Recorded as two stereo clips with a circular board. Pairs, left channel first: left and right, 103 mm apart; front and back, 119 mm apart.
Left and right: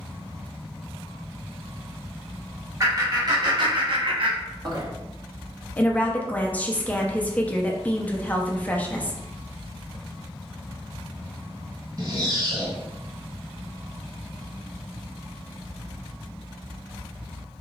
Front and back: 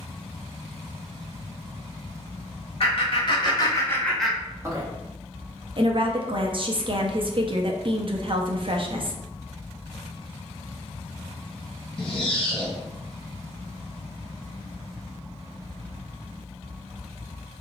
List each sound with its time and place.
2.8 s laughter: 35° right, 1.7 m; by 4.8 s 135° right, 0.9 m
5.8 s a woman speaking: 160° left, 0.6 m
12.0 s a squeak: 45° right, 2.0 m